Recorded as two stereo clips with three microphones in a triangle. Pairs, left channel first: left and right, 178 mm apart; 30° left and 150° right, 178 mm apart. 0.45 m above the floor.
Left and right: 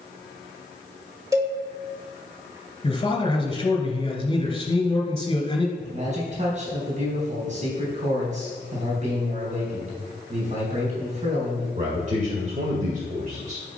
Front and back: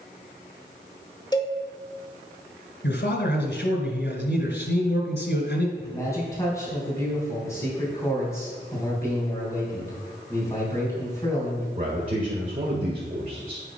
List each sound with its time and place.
1.3 s a cowbell: 30° right, 1.6 m
2.8 s a man speaking: 30° left, 2.5 m
5.8 s a man speaking: 45° right, 4 m
11.8 s a man speaking: 125° right, 1.8 m